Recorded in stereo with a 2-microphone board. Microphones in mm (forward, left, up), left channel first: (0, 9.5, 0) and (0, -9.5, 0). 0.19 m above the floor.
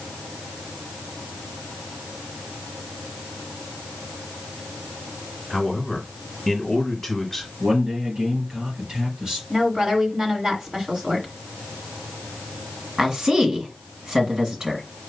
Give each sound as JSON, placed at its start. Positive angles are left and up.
{"t": 5.5, "sound": "a man speaking", "side_deg": 5, "distance_m": 1.2}
{"t": 7.6, "sound": "a man speaking", "side_deg": -40, "distance_m": 3.5}
{"t": 9.5, "sound": "a woman speaking", "side_deg": -35, "distance_m": 1.7}
{"t": 13.0, "sound": "a woman speaking", "side_deg": -50, "distance_m": 2.0}